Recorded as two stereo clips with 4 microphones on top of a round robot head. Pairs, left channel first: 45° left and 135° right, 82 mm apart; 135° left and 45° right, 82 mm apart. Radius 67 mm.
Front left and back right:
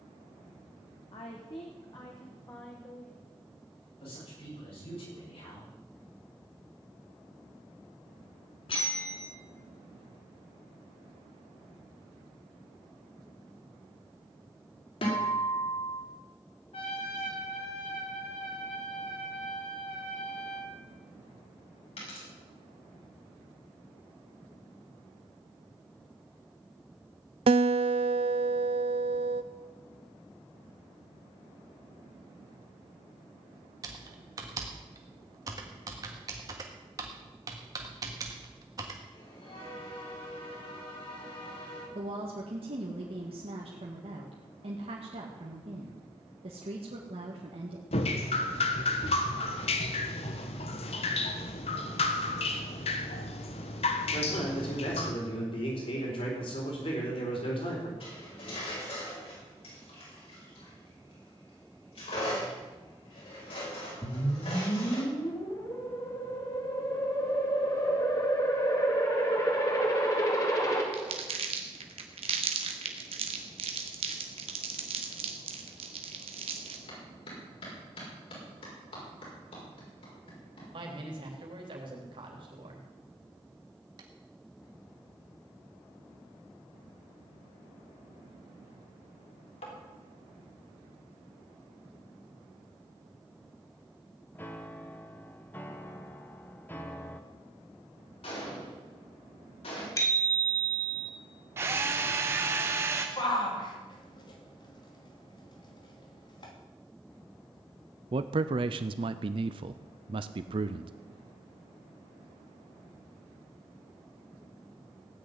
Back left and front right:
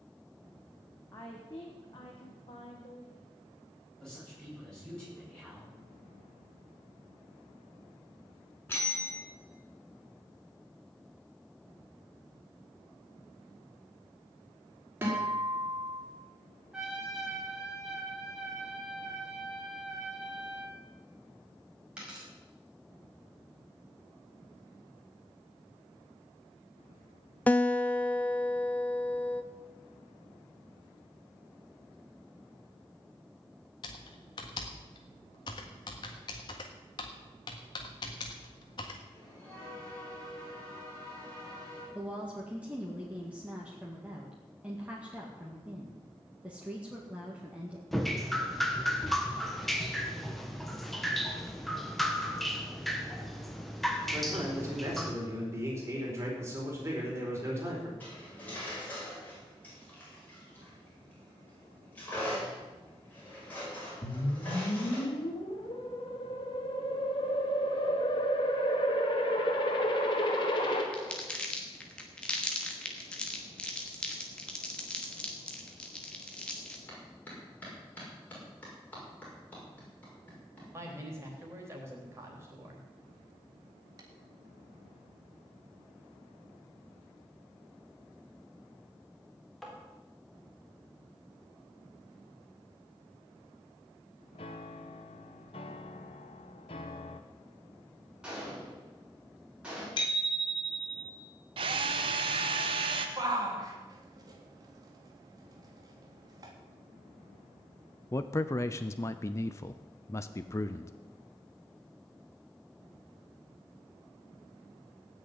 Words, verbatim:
I think I find such people as you two anyhow. The walls were continually being smashed from without and patched up from within. The streets were plowed from end to end. My son, the two masculine human beings, ate and drank with so much vigor that there was no time for... Five minutes afterwards, I was at the cottage door. What preparations might be needful must be prudent.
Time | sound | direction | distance
1.1 | a woman speaking | 75° left | 1.9 m
4.0 | a man speaking | 55° left | 9.5 m
8.7 | a bell | 65° left | 8.5 m
15.0 | a guitar | 25° left | 5.5 m
16.7 | a trumpet | 40° left | 3 m
22.0 | a dropped coin | 35° left | 5.5 m
27.5 | a guitar | 150° right | 0.8 m
33.8 | typing on a keyboard | 175° left | 1.4 m
39.1 | a bell | 60° left | 9 m
42.0 | a woman speaking | 120° right | 2 m
47.9 | dripping | 50° left | 1.3 m
54.1 | a man speaking | 15° left | 4.5 m
58.0 | cutlery clinking | 65° left | 5.5 m
64.0 | a whoosh | 100° left | 2 m
70.9 | crumpling | 150° right | 1.2 m
76.9 | a clap | 65° left | 6 m
80.7 | a man speaking | 105° right | 3.5 m
84.0 | tapping | 90° right | 1.4 m
89.6 | tapping | 50° left | 3.5 m
94.3 | a piano | 115° left | 0.9 m
98.2 | a gunshot | 35° left | 5.5 m
100.0 | a bicycle bell | 100° left | 3 m
101.6 | a drill | 70° right | 0.9 m
103.2 | a shout | 5° left | 3 m
108.1 | a man speaking | 165° right | 0.6 m